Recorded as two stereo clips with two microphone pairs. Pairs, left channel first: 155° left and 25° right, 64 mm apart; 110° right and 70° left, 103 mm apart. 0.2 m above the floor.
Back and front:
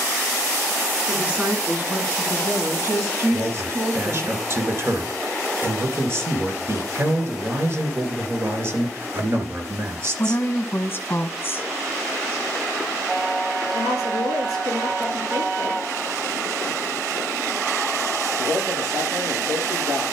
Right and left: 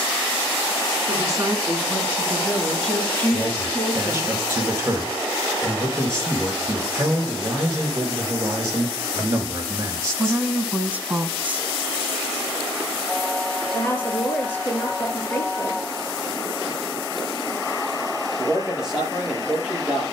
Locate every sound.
1.1 s a woman speaking: 35° left, 2 m; by 4.3 s 60° right, 2.5 m
3.3 s a man speaking: 15° left, 3 m
10.2 s a woman speaking: 130° left, 1.2 m
13.7 s a woman speaking: 35° right, 4.5 m
18.4 s a man speaking: 15° right, 5 m